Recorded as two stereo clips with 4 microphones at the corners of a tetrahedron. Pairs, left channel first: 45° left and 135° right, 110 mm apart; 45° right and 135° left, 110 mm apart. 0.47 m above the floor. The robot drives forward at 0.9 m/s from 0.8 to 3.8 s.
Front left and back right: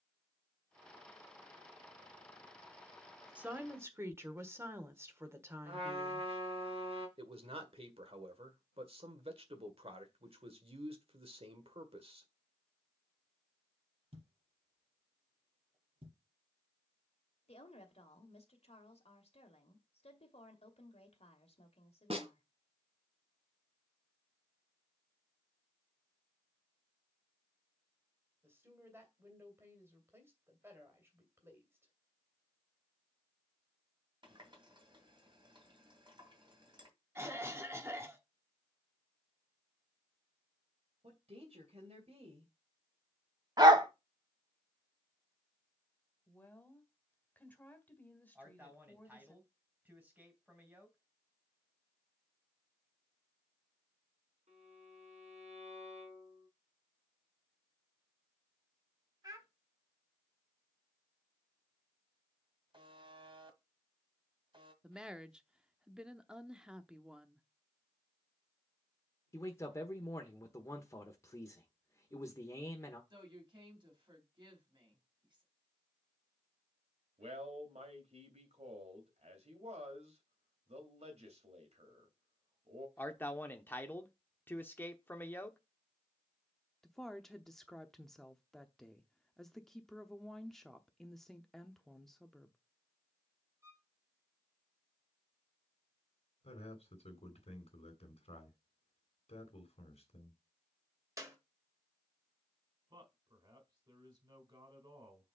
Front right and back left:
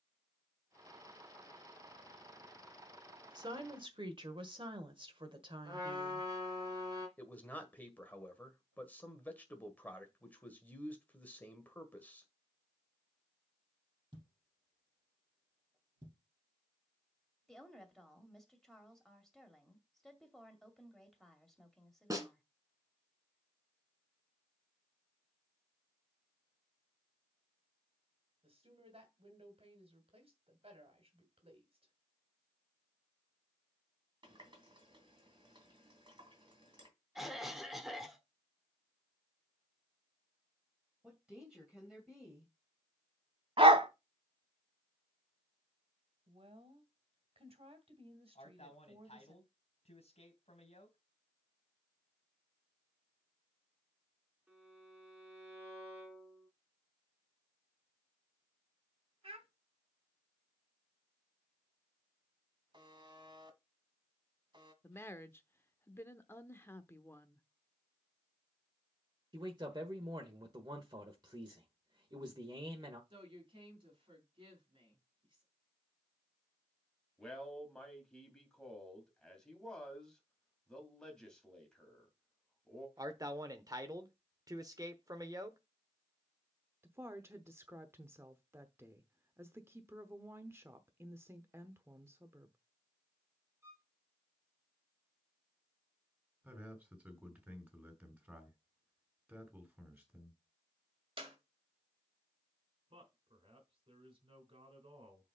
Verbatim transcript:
Simon Screecher was silenced for the time being. It was not paper, however, but some vegetable product which was used for the same purpose. The owner of it all, Mister Charles R. Sterling, stood before an open grate fire smoking a cigar. The sooner that window pane is replaced, the better I shall be pleased. What danger can there be? Well, contrive to be in the street. Art thou one entitled to escape from a yoke? The marriage had been an unhappy one. He waked up every morning with the one thought of pleasing. It was the aim and... So you came to forgive me, he said. Well might he be called, as he was, the legislator. Or... Art thou one entitled to escape from a yoke? Defarge had described himself that day as the keeper of a wine shop in the Saint Antoine suburb. Perhaps it's a good thing to let them try. That will furnish them. But perhaps there is no God at all.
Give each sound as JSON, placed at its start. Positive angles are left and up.
{"t": 3.4, "sound": "a woman speaking", "azimuth_deg": 150, "distance_m": 1.1}
{"t": 5.7, "sound": "a trumpet", "azimuth_deg": -170, "distance_m": 3.0}
{"t": 7.2, "sound": "a man speaking", "azimuth_deg": -120, "distance_m": 1.7}
{"t": 14.1, "sound": "a thud", "azimuth_deg": -175, "distance_m": 4.5}
{"t": 17.5, "sound": "a woman speaking", "azimuth_deg": 40, "distance_m": 2.0}
{"t": 22.1, "sound": "a snare drum", "azimuth_deg": -165, "distance_m": 1.9}
{"t": 28.4, "sound": "a woman speaking", "azimuth_deg": 155, "distance_m": 2.5}
{"t": 34.2, "sound": "a running tap", "azimuth_deg": 180, "distance_m": 2.5}
{"t": 37.1, "sound": "a cough", "azimuth_deg": -145, "distance_m": 1.2}
{"t": 41.0, "sound": "a woman speaking", "azimuth_deg": -145, "distance_m": 2.5}
{"t": 43.6, "sound": "a dog barking", "azimuth_deg": 170, "distance_m": 1.3}
{"t": 46.3, "sound": "a woman speaking", "azimuth_deg": 115, "distance_m": 1.9}
{"t": 48.4, "sound": "a man speaking", "azimuth_deg": -60, "distance_m": 2.5}
{"t": 54.5, "sound": "a violin", "azimuth_deg": -150, "distance_m": 4.5}
{"t": 59.2, "sound": "a child speaking", "azimuth_deg": 170, "distance_m": 2.5}
{"t": 62.7, "sound": "a buzzer", "azimuth_deg": 180, "distance_m": 1.3}
{"t": 64.8, "sound": "a woman speaking", "azimuth_deg": -65, "distance_m": 0.7}
{"t": 69.3, "sound": "a man speaking", "azimuth_deg": 100, "distance_m": 1.2}
{"t": 73.1, "sound": "a woman speaking", "azimuth_deg": 180, "distance_m": 3.0}
{"t": 77.2, "sound": "a man speaking", "azimuth_deg": -130, "distance_m": 2.5}
{"t": 83.0, "sound": "a man speaking", "azimuth_deg": 105, "distance_m": 0.9}
{"t": 86.8, "sound": "a woman speaking", "azimuth_deg": 125, "distance_m": 0.8}
{"t": 93.6, "sound": "a violin", "azimuth_deg": 180, "distance_m": 1.6}
{"t": 96.4, "sound": "a man speaking", "azimuth_deg": 55, "distance_m": 2.5}
{"t": 101.2, "sound": "a clap", "azimuth_deg": 165, "distance_m": 1.8}
{"t": 102.9, "sound": "a man speaking", "azimuth_deg": 175, "distance_m": 4.0}